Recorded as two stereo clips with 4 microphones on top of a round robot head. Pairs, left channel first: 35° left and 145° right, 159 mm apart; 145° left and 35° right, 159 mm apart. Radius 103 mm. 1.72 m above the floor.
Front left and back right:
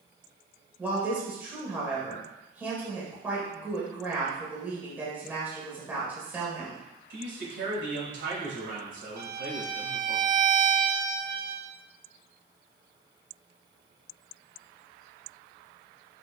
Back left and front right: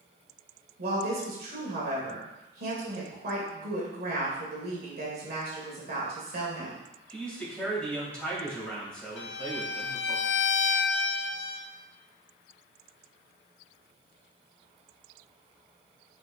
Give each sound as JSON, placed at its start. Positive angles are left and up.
{"t": 0.8, "sound": "a woman speaking", "azimuth_deg": -65, "distance_m": 2.0}
{"t": 7.1, "sound": "a man speaking", "azimuth_deg": -135, "distance_m": 3.0}
{"t": 9.2, "sound": "a violin", "azimuth_deg": 150, "distance_m": 0.6}